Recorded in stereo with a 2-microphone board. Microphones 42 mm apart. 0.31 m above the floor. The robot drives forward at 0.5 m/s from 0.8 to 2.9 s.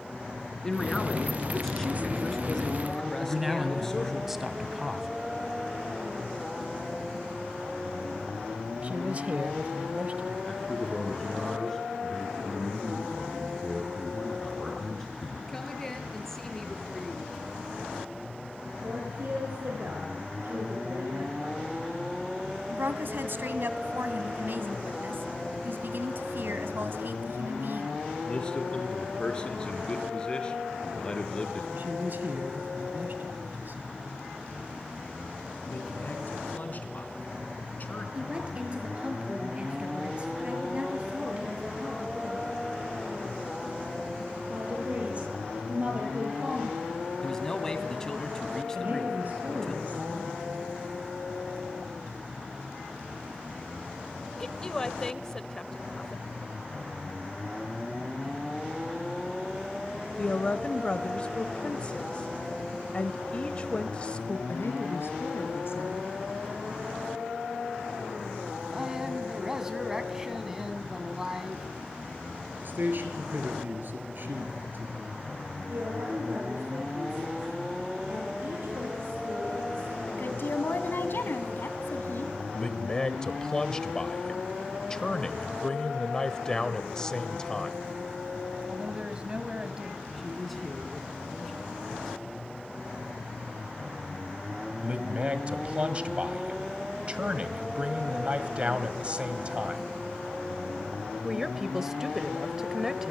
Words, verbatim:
In reality, its chief interest was in the progress of the social. Stop to cough. She was here with me first. Come again and see me before you. Bronco's head straightened up before him with amazing quickness. He was beginning to fear as well as hate the human being. Most of them were persons in good position who might have lived in. She was here with me first. He went into the pump room afterwards, but I would not have followed him for help. By degrees, Mother grew home. There was no way for the children to reach the roof until hit you, I think, said Captain Moffat. The eleven brothers were princes, and each went to school in Italy's I am the resurrection and the life. Station computer views of machine. A good deal more than I generally get, said he. Big Magda plunged by him, turning and bringing the knife down at the same time. Although there is nowhere a date, she was here. Big Magda plunged by him, turning and bringing the knife down at the same time. Were your people stupid enough to connect him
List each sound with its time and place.
0.6 s a man speaking: 15° left (ahead or behind), 3 m; by 4.2 s 10° left (ahead or behind), 4 m
3.2 s a man speaking: 10° right (ahead or behind), 2.0 m
8.8 s a man speaking: 35° right (ahead or behind), 1.2 m
10.5 s a man speaking: centre (ahead or behind), 5 m
15.5 s a woman speaking: 10° left (ahead or behind), 4.5 m
18.8 s a woman speaking: 65° right (ahead or behind), 8.5 m
22.7 s a woman speaking: 60° right (ahead or behind), 2.0 m
28.2 s a man speaking: 20° left (ahead or behind), 4 m
31.8 s a man speaking: 55° right (ahead or behind), 2.5 m
35.6 s a man speaking: 45° left (ahead or behind), 4 m
38.1 s a woman speaking: 25° right (ahead or behind), 6 m
44.5 s a woman speaking: 35° right (ahead or behind), 10 m
47.2 s a man speaking: 15° left (ahead or behind), 1.8 m
48.7 s a woman speaking: 45° right (ahead or behind), 8.5 m
54.4 s a woman speaking: 15° left (ahead or behind), 0.9 m
60.2 s a woman speaking: 30° left (ahead or behind), 1.1 m
64.5 s a woman speaking: 75° left (ahead or behind), 4.5 m
68.7 s a man speaking: 15° right (ahead or behind), 2.5 m
72.6 s a man speaking: 55° right (ahead or behind), 4.5 m
75.7 s a woman speaking: 70° right (ahead or behind), 9.5 m
80.1 s a woman speaking: 60° left (ahead or behind), 3 m
82.5 s a man speaking: 20° left (ahead or behind), 1.2 m
88.7 s a woman speaking: 20° right (ahead or behind), 2 m
90.1 s a man speaking: centre (ahead or behind), 3 m
94.8 s a man speaking: 30° right (ahead or behind), 1.8 m
101.2 s a woman speaking: 10° right (ahead or behind), 1.0 m